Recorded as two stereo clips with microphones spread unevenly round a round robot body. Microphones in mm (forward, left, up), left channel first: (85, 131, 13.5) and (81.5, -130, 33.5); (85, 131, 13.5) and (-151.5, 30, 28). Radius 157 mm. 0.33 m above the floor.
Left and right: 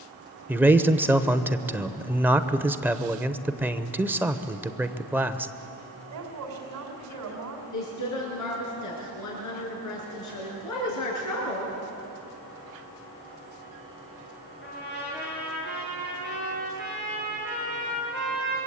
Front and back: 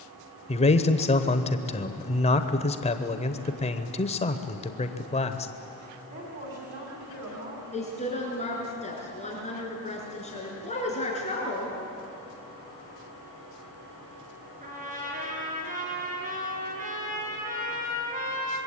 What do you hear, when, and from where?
0.5 s a man speaking: 5° right, 1.0 m
6.1 s a woman speaking: 100° right, 3 m
7.7 s a woman speaking: 85° left, 4.5 m
14.6 s a trumpet: 145° left, 6.5 m